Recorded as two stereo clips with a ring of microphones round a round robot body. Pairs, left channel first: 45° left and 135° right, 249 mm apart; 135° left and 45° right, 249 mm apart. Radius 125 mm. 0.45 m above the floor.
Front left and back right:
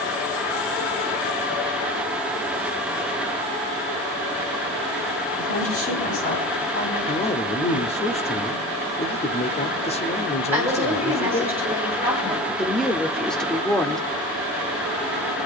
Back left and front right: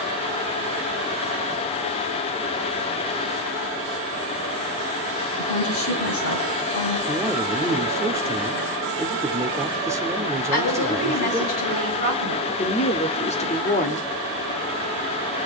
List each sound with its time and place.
5.4 s a woman speaking: 100° left, 9.5 m
7.1 s a man speaking: 20° left, 0.8 m
10.5 s a woman speaking: 140° left, 7.5 m
12.5 s a woman speaking: 130° left, 1.0 m